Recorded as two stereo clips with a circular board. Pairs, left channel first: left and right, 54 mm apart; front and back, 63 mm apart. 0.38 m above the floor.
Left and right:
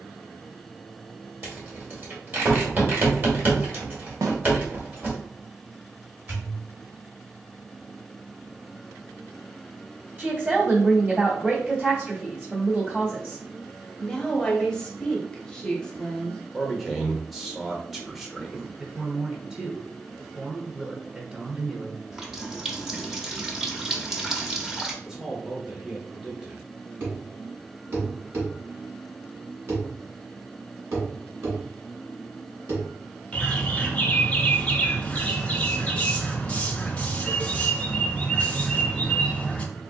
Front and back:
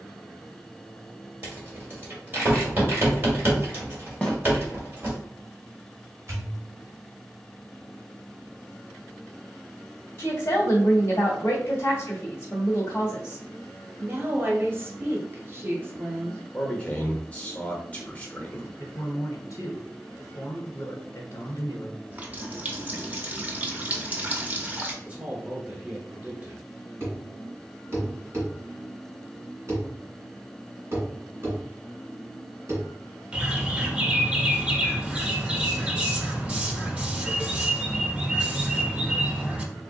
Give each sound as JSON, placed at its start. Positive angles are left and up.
{"t": 1.4, "sound": "a rattle", "azimuth_deg": -135, "distance_m": 1.7}
{"t": 4.2, "sound": "a snare drum", "azimuth_deg": -80, "distance_m": 0.6}
{"t": 6.3, "sound": "a pop", "azimuth_deg": -140, "distance_m": 1.6}
{"t": 10.2, "sound": "a woman speaking", "azimuth_deg": -45, "distance_m": 1.4}
{"t": 14.0, "sound": "a woman speaking", "azimuth_deg": 155, "distance_m": 1.0}
{"t": 16.5, "sound": "a man speaking", "azimuth_deg": -5, "distance_m": 0.8}
{"t": 18.8, "sound": "a man speaking", "azimuth_deg": -20, "distance_m": 1.5}
{"t": 22.1, "sound": "a running tap", "azimuth_deg": -165, "distance_m": 0.7}
{"t": 25.1, "sound": "a man speaking", "azimuth_deg": -160, "distance_m": 1.1}
{"t": 27.0, "sound": "a thud", "azimuth_deg": -130, "distance_m": 2.0}
{"t": 33.3, "sound": "a bird", "azimuth_deg": 125, "distance_m": 0.7}